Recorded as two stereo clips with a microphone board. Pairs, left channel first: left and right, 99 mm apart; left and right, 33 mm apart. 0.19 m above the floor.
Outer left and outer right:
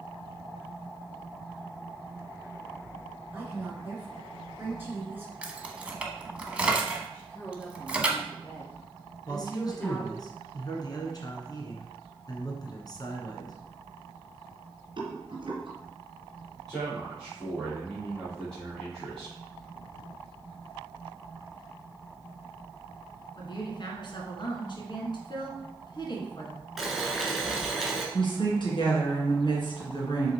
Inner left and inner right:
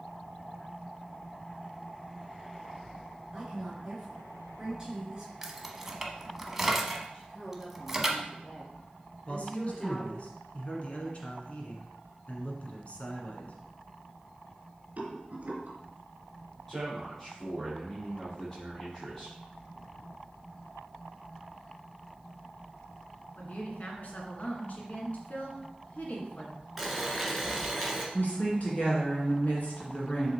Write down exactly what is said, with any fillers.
I cannot therefore bring to you this curled up on the bed. While he was doing this, he heard the other child eating and looked at him sideways. So much for the meaning of the term interest. When Beauty found herself alone, she began to feel pity for them. We sleep together in the midst of the ring.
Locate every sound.
3.3 s a woman speaking: 20° right (ahead or behind), 3 m
5.4 s keys jangling: 10° right (ahead or behind), 0.9 m
7.1 s a woman speaking: 20° left (ahead or behind), 2 m
9.3 s a man speaking: 45° left (ahead or behind), 1.5 m
15.0 s a rattle: 55° right (ahead or behind), 1.7 m
16.7 s a man speaking: 5° left (ahead or behind), 2.5 m
23.4 s a woman speaking: 55° left (ahead or behind), 1.8 m
26.8 s boiling: centre (ahead or behind), 1.7 m
28.1 s a woman speaking: 55° left (ahead or behind), 3 m